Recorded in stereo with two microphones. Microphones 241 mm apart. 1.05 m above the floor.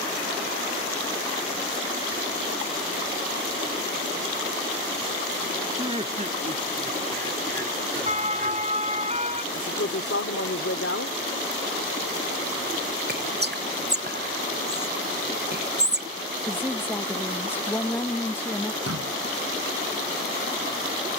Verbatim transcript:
Você put the salt on his way down? Zigzag lanes, one running into another.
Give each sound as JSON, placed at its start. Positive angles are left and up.
{"t": 5.8, "sound": "laughter", "side_deg": -20}
{"t": 8.1, "sound": "a siren", "side_deg": -30}
{"t": 9.5, "sound": "a woman speaking", "side_deg": 75}
{"t": 13.1, "sound": "whispering", "side_deg": -45}
{"t": 16.5, "sound": "a woman speaking", "side_deg": 10}
{"t": 18.8, "sound": "a door slam", "side_deg": -85}